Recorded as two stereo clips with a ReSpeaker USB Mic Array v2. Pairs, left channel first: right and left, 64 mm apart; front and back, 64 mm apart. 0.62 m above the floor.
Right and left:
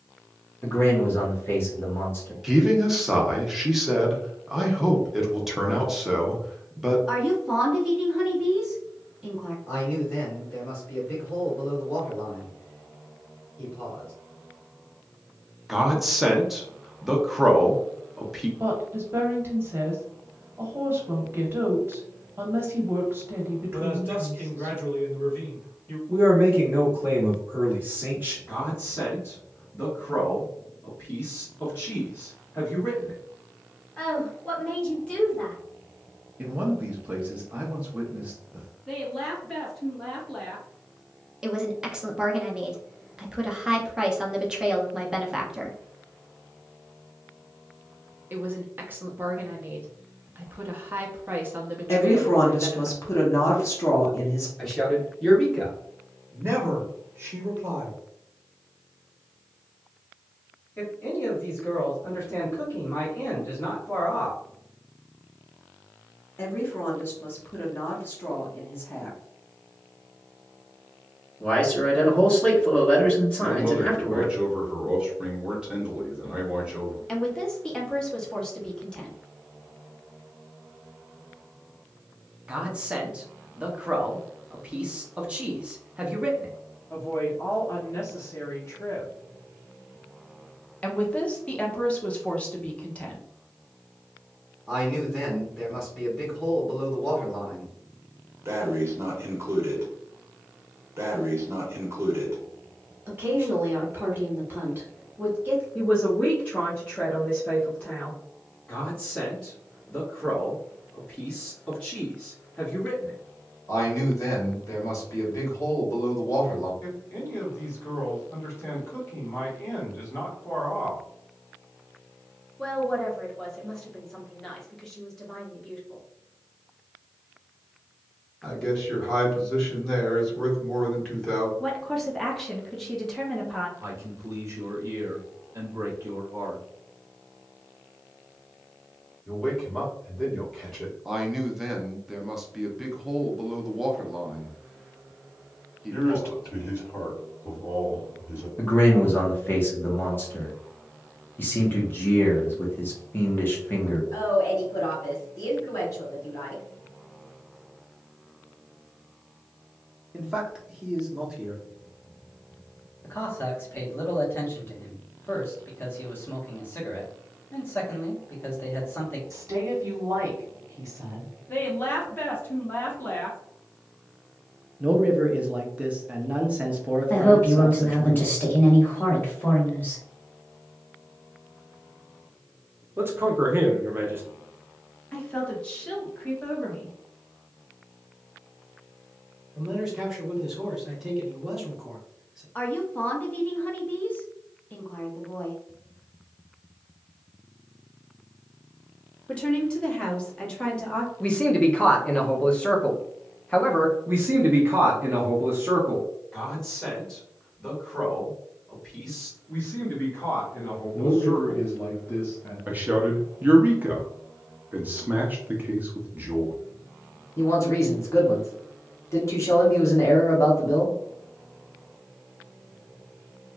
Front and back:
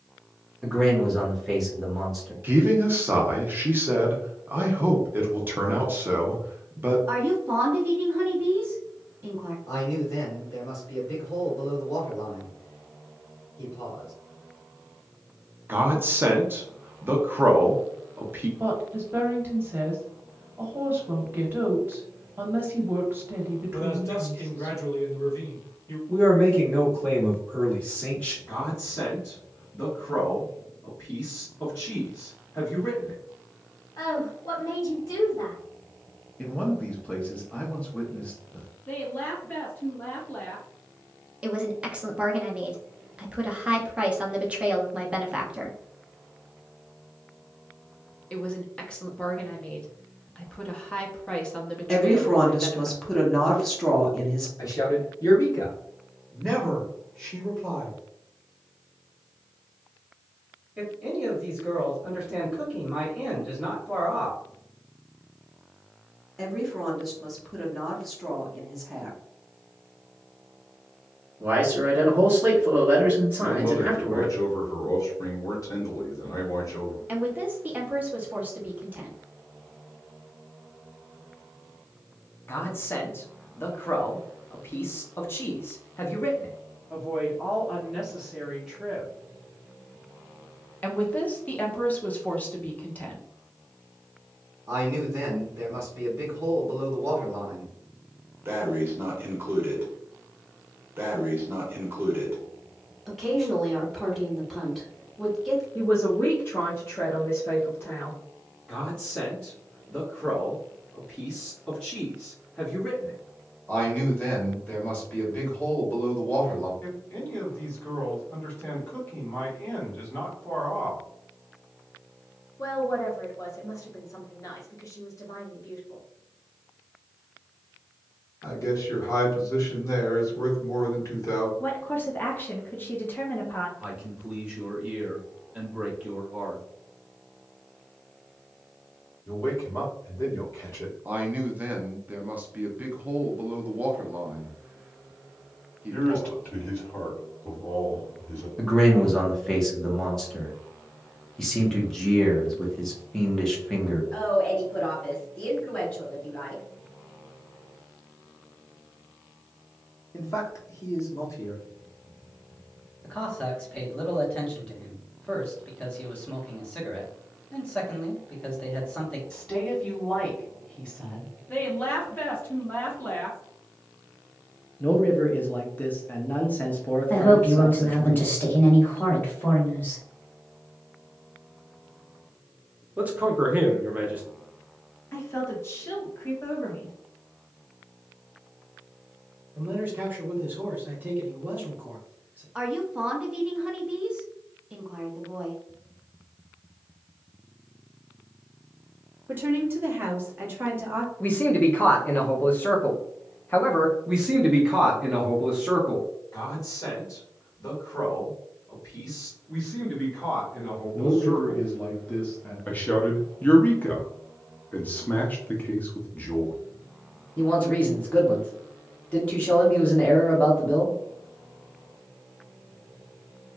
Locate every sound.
0.6 s a man speaking: 90° right, 1.2 m
2.4 s a man speaking: 170° left, 0.8 m
7.1 s a woman speaking: 165° left, 1.3 m
9.7 s a man speaking: 30° right, 1.9 m
15.7 s a man speaking: 175° left, 0.7 m
18.6 s a woman speaking: 130° left, 0.9 m
23.7 s a man speaking: 35° right, 1.8 m
26.1 s a man speaking: 60° left, 1.5 m
28.5 s a man speaking: 50° right, 1.5 m
34.0 s a woman speaking: 20° right, 1.7 m
36.4 s a man speaking: 45° left, 0.6 m
38.9 s a woman speaking: 15° right, 1.1 m
41.4 s a woman speaking: 145° left, 0.6 m
48.3 s a woman speaking: 65° left, 0.7 m
51.9 s a woman speaking: 80° right, 0.8 m
54.6 s a man speaking: 5° right, 1.1 m
56.3 s a man speaking: 75° left, 0.9 m
60.8 s a man speaking: 100° right, 1.5 m
66.4 s a woman speaking: 85° right, 1.0 m
71.4 s a man speaking: 140° right, 1.0 m
73.4 s a man speaking: 15° left, 1.1 m
77.1 s a woman speaking: 155° right, 0.8 m
82.5 s a man speaking: 25° left, 0.7 m
86.9 s a woman speaking: 100° right, 0.9 m
90.8 s a woman speaking: 40° right, 0.7 m
94.7 s a man speaking: 170° right, 1.1 m
98.5 s breathing: 125° left, 0.8 m
103.1 s a woman speaking: 90° left, 1.3 m
105.8 s a man speaking: 35° right, 0.8 m
108.7 s a man speaking: 50° right, 1.2 m
113.7 s a man speaking: 65° right, 1.5 m
116.8 s a man speaking: 55° right, 1.6 m
122.6 s a woman speaking: 10° right, 1.0 m
128.4 s a man speaking: 15° right, 1.5 m
131.6 s a woman speaking: 10° right, 0.6 m
133.8 s a man speaking: 115° left, 1.1 m
139.2 s a man speaking: 5° right, 1.6 m
141.1 s a man speaking: 165° left, 0.6 m
145.9 s a man speaking: 60° right, 1.9 m
148.6 s a man speaking: 75° right, 1.0 m
154.1 s a woman speaking: 60° right, 2.0 m
160.1 s a man speaking: 15° left, 0.9 m
163.0 s a man speaking: 60° right, 1.1 m
169.3 s a woman speaking: 75° left, 1.1 m
171.5 s a woman speaking: 50° right, 1.0 m
174.8 s a man speaking: 35° left, 0.6 m
177.1 s a woman speaking: 45° right, 1.1 m
183.0 s a man speaking: 120° left, 0.8 m
185.1 s a woman speaking: 25° right, 1.1 m
189.6 s a man speaking: 165° left, 0.9 m
192.6 s a woman speaking: 120° right, 0.6 m
199.3 s a woman speaking: 155° right, 0.8 m
201.2 s a man speaking: 35° right, 0.6 m
204.1 s a man speaking: 110° left, 0.6 m
206.3 s a man speaking: 10° right, 1.6 m
209.5 s a man speaking: 70° right, 1.2 m
210.9 s a man speaking: 60° right, 0.7 m
212.7 s a man speaking: 50° left, 0.7 m
217.4 s a man speaking: 65° right, 1.0 m